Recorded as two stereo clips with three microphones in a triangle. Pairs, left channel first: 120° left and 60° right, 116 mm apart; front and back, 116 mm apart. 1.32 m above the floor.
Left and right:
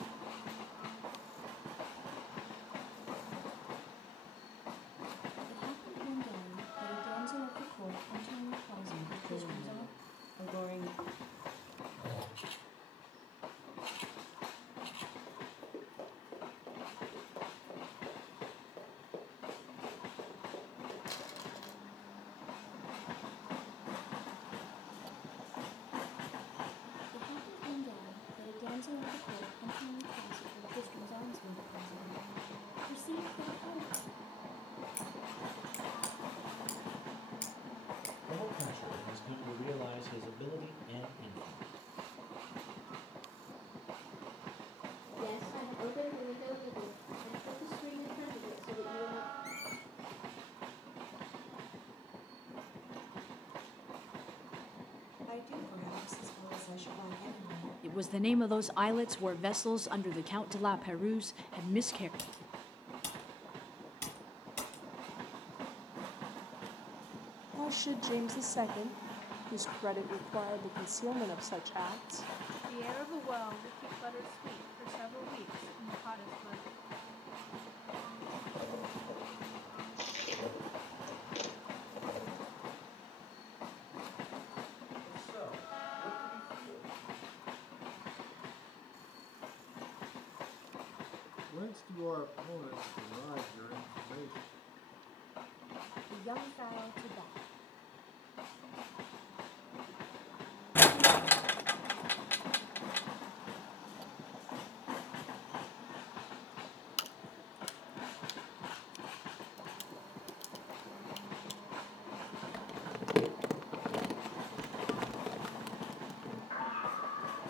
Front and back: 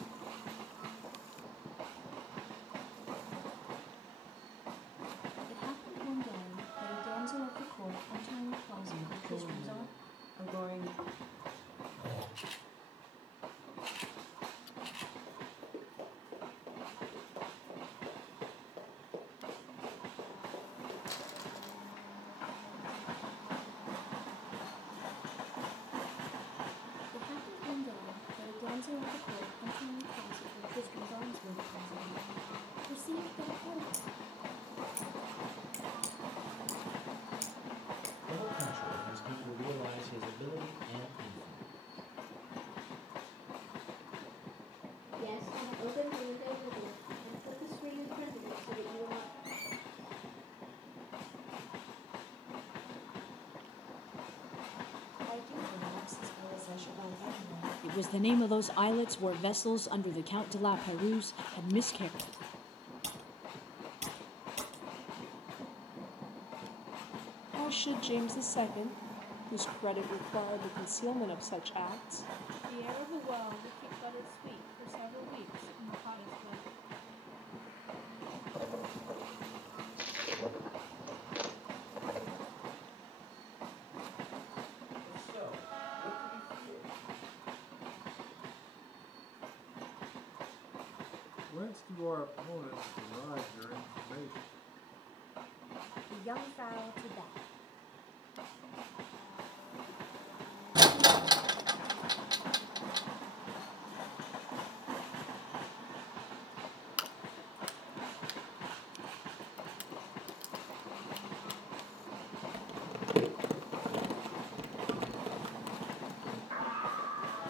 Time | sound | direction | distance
5.5 | a woman speaking | 85° left | 4 m
8.9 | a woman speaking | 125° left | 3 m
11.0 | snoring | 170° left | 2.5 m
12.3 | a camera shutter | 90° left | 2.5 m
15.3 | running footsteps | straight behind | 6 m
21.1 | crumpling | 60° left | 1.5 m
27.1 | a woman speaking | 110° left | 3 m
33.9 | scissors | 165° right | 6 m
38.3 | a man speaking | 155° left | 4.5 m
45.2 | a woman speaking | straight behind | 5 m
49.4 | a squeak | 150° left | 7 m
55.3 | a woman speaking | 145° left | 5.5 m
57.8 | a woman speaking | 20° left | 0.7 m
62.2 | typing on a keyboard | 170° right | 6 m
67.6 | a woman speaking | 10° right | 0.8 m
72.7 | a woman speaking | 155° right | 1.3 m
78.5 | a splash | 105° left | 3 m
85.0 | a man speaking | straight behind | 6 m
91.5 | a man speaking | 65° left | 2.5 m
96.1 | a woman speaking | 70° left | 2 m
100.8 | a rattle | straight behind | 0.6 m
107.0 | a crack | 100° left | 1.0 m
112.5 | crumpling | 150° right | 1.6 m
116.5 | a scream | 150° left | 3.5 m